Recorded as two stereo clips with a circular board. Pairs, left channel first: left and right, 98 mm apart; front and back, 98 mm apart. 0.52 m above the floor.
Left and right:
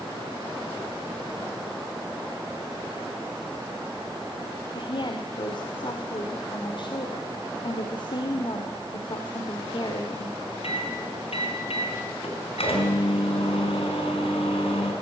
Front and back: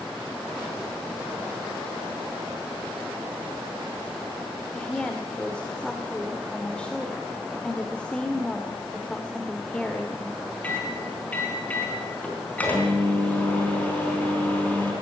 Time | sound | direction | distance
4.7 | a woman speaking | 75° left | 1.8 m
10.6 | a microwave | 75° left | 4.5 m